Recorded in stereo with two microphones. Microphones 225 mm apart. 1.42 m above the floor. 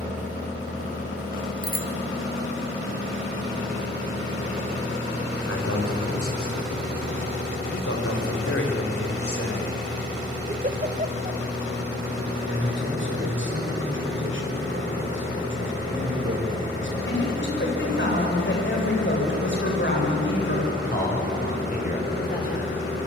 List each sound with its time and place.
1.6 s a bicycle bell: 45° left (ahead or behind), 2 m
5.5 s a man speaking: 75° left (ahead or behind), 5 m
10.5 s a giggle: 35° right (ahead or behind), 1.6 m
12.4 s a man speaking: 60° right (ahead or behind), 5 m
17.1 s a woman speaking: 55° left (ahead or behind), 7.5 m
20.7 s a man speaking: 40° left (ahead or behind), 8.5 m